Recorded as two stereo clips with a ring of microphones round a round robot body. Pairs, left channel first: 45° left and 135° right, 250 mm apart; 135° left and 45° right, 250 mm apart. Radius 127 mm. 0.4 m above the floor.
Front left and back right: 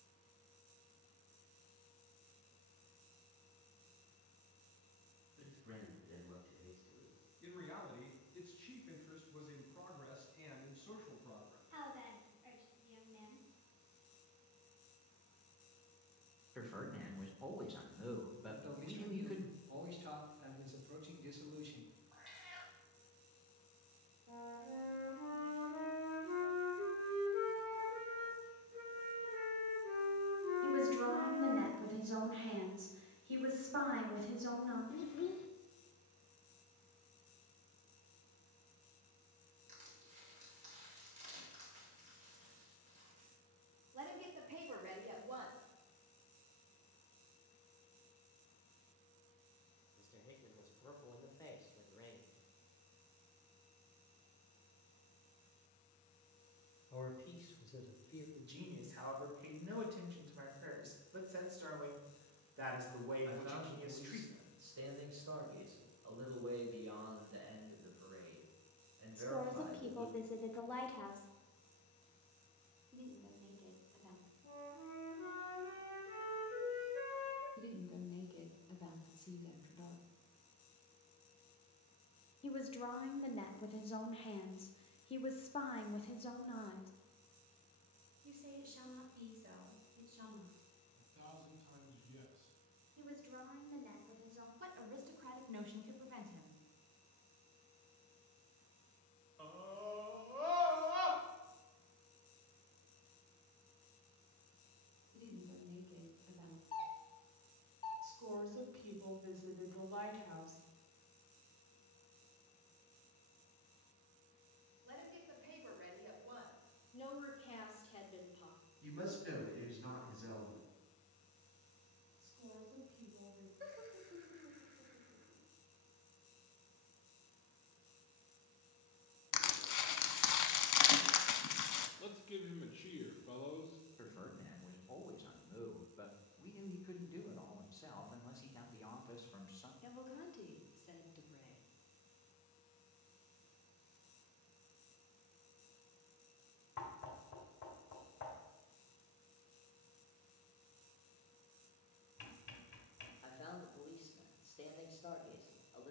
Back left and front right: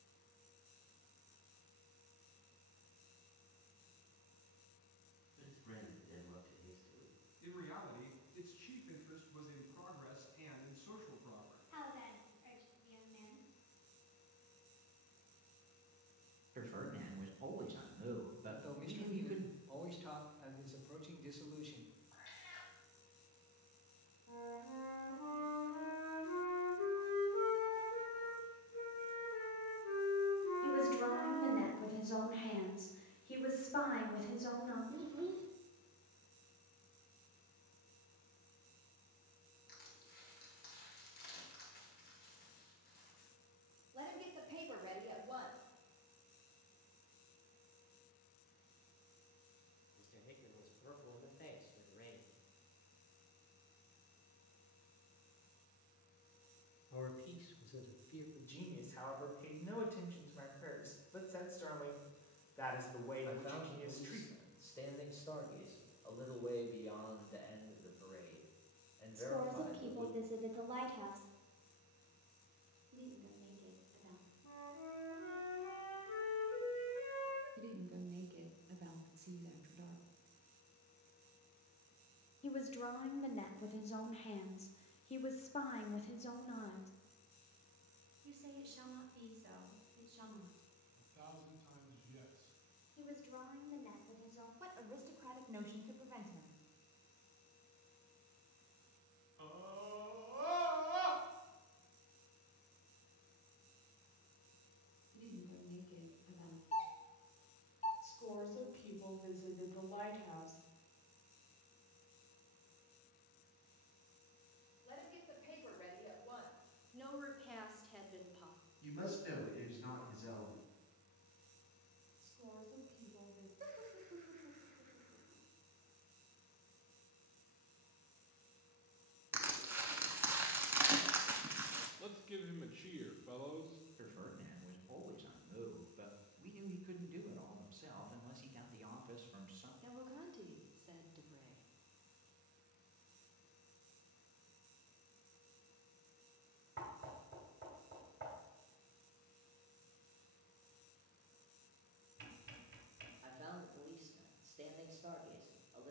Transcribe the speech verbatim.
It's random to interrupt your history. In reality, its chief interest was in progress and in social progress. How then? Urged the young man. For Ferdinand was always on the move, but Though he wisdom he could even always taught at his approaching dissolution. He was drawing the net with his own hands. He was spying with his own eyes. Let him get the paper ready at once. Mister Hickman was purple in the face with rage. Lord Peace was a fearful genius, however, paid no attention to my prayers, but said sternly, "That is the way in I which a found the genius treats..." policeman standing stargazing a little way beyond the end of the parade, and Scores of verified the people visited the lighthouse. Leaving them naked about leaving them naked about the seas after dark. He was drawing the net with his own hands. He was spying with his own eyes. You say it shall not be so. It shall not. A thousand times yes. He was drawing the net with his own... What aristocratic notion could prevent him? Oh! Leaving them naked about... Scores of people visited the lighthouse. Let him get the paper ready at once. No recast had been possible. You must know it is not his element. Scores of people visited... Let's give him a cheer, fellows. For Ferdinand was always on the move, but we knew he couldn't do it all himself unless he got the office from some... Cavalcanti, said Debray. I found the policeman standing stargazing a little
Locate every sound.
5.4 s a man speaking: 175° left, 3 m; by 7.2 s 160° left, 2.5 m
7.4 s a man speaking: 130° left, 2.5 m
11.7 s a woman speaking: 140° left, 3 m
16.6 s a man speaking: 50° right, 1.2 m
18.5 s a man speaking: 135° right, 1.6 m
22.1 s a cat meowing: 135° left, 1.6 m
24.3 s a flute: 155° left, 3.5 m
30.6 s a woman speaking: 175° right, 2.5 m
34.9 s a child speaking: 25° left, 0.5 m
39.7 s crushing: 175° left, 1.7 m
43.9 s a woman speaking: 100° right, 1.2 m
50.0 s a man speaking: 115° left, 1.3 m
56.9 s a man speaking: 120° left, 1.3 m
58.4 s a man speaking: 150° right, 1.7 m
63.2 s a man speaking: 145° right, 2.0 m
69.2 s a woman speaking: 30° right, 0.8 m
72.9 s a woman speaking: 55° right, 1.5 m
74.4 s a flute: 175° left, 3.5 m
77.6 s a woman speaking: 20° right, 1.1 m
82.4 s a woman speaking: 95° left, 0.8 m
88.2 s a woman speaking: 85° right, 1.7 m
91.0 s a man speaking: 95° right, 2 m
93.0 s a woman speaking: 175° right, 1.6 m
94.6 s a woman speaking: 120° right, 1.3 m
99.4 s a scream: 50° right, 1.8 m
105.1 s a woman speaking: 150° left, 2.5 m
106.7 s a doorbell: 100° left, 1.3 m
108.0 s a woman speaking: 160° right, 2 m
114.8 s a woman speaking: 165° right, 2.5 m
116.9 s a woman speaking: 45° left, 1.2 m
118.8 s a woman speaking: 175° right, 3 m
122.2 s a woman speaking: 90° right, 2 m
123.6 s laughter: 95° right, 1.8 m
129.3 s crushing: 35° left, 0.6 m
132.0 s a man speaking: 40° left, 0.8 m
134.0 s a man speaking: 20° right, 1.0 m
139.8 s a woman speaking: 15° left, 1.0 m
146.8 s knocking: straight ahead, 1.4 m
153.2 s a man speaking: 5° right, 1.3 m